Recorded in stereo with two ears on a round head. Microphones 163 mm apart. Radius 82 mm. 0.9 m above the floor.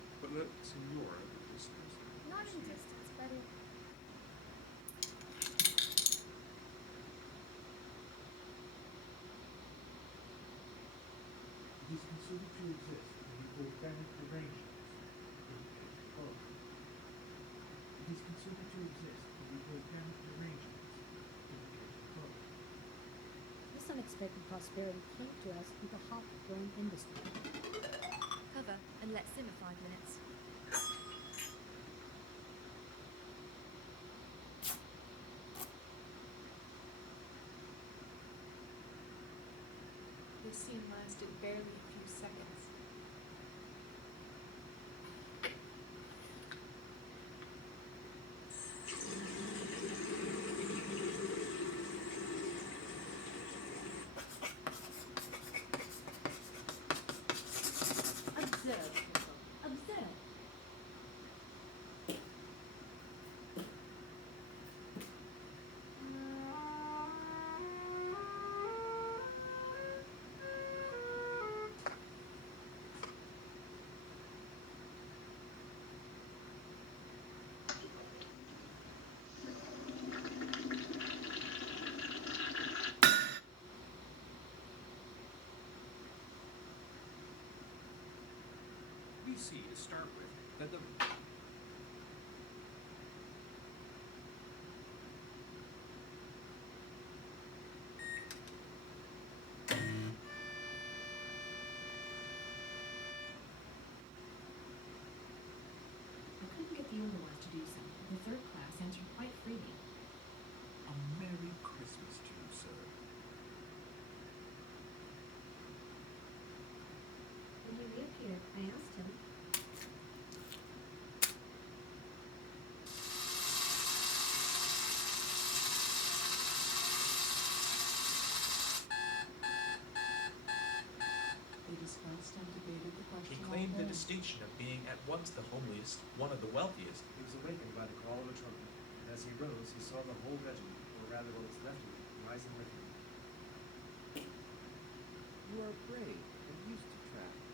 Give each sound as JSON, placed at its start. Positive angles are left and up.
{"t": 0.2, "sound": "a man speaking", "side_deg": 55, "distance_m": 1.8}
{"t": 2.2, "sound": "a woman speaking", "side_deg": 50, "distance_m": 2.0}
{"t": 4.9, "sound": "a dropped coin", "side_deg": 80, "distance_m": 1.7}
{"t": 11.8, "sound": "a man speaking", "side_deg": 45, "distance_m": 4.5}
{"t": 18.0, "sound": "a man speaking", "side_deg": 35, "distance_m": 7.5}
{"t": 23.7, "sound": "a woman speaking", "side_deg": 20, "distance_m": 0.8}
{"t": 27.1, "sound": "a ringtone", "side_deg": 30, "distance_m": 7.0}
{"t": 28.5, "sound": "a woman speaking", "side_deg": -50, "distance_m": 0.6}
{"t": 30.7, "sound": "a bell", "side_deg": 65, "distance_m": 8.0}
{"t": 34.6, "sound": "tearing paper", "side_deg": 30, "distance_m": 1.4}
{"t": 40.4, "sound": "a woman speaking", "side_deg": 65, "distance_m": 3.0}
{"t": 45.0, "sound": "chewing", "side_deg": 70, "distance_m": 2.0}
{"t": 48.5, "sound": "a running tap", "side_deg": 80, "distance_m": 1.9}
{"t": 54.2, "sound": "writing", "side_deg": 75, "distance_m": 2.0}
{"t": 58.4, "sound": "a woman speaking", "side_deg": 65, "distance_m": 2.0}
{"t": 62.1, "sound": "footsteps", "side_deg": 70, "distance_m": 3.0}
{"t": 66.0, "sound": "a flute", "side_deg": 25, "distance_m": 2.0}
{"t": 71.8, "sound": "footsteps", "side_deg": 45, "distance_m": 3.5}
{"t": 77.7, "sound": "a toilet flushing", "side_deg": 70, "distance_m": 1.4}
{"t": 83.0, "sound": "hammering", "side_deg": -60, "distance_m": 0.9}
{"t": 89.2, "sound": "a man speaking", "side_deg": 60, "distance_m": 2.0}
{"t": 91.0, "sound": "a clap", "side_deg": 55, "distance_m": 5.5}
{"t": 98.0, "sound": "a microwave", "side_deg": 70, "distance_m": 1.9}
{"t": 100.2, "sound": "a violin", "side_deg": 85, "distance_m": 4.0}
{"t": 106.4, "sound": "a woman speaking", "side_deg": 40, "distance_m": 7.0}
{"t": 110.9, "sound": "a man speaking", "side_deg": -10, "distance_m": 1.4}
{"t": 117.6, "sound": "a woman speaking", "side_deg": 30, "distance_m": 6.0}
{"t": 119.5, "sound": "a splash", "side_deg": 50, "distance_m": 1.2}
{"t": 122.9, "sound": "a drill", "side_deg": 30, "distance_m": 3.0}
{"t": 128.9, "sound": "an alarm clock", "side_deg": 70, "distance_m": 1.1}
{"t": 131.7, "sound": "a woman speaking", "side_deg": 30, "distance_m": 7.5}
{"t": 133.3, "sound": "a man speaking", "side_deg": 70, "distance_m": 3.0}
{"t": 137.2, "sound": "a man speaking", "side_deg": 55, "distance_m": 5.0}
{"t": 144.2, "sound": "footsteps", "side_deg": 75, "distance_m": 4.0}
{"t": 145.5, "sound": "a man speaking", "side_deg": -25, "distance_m": 0.9}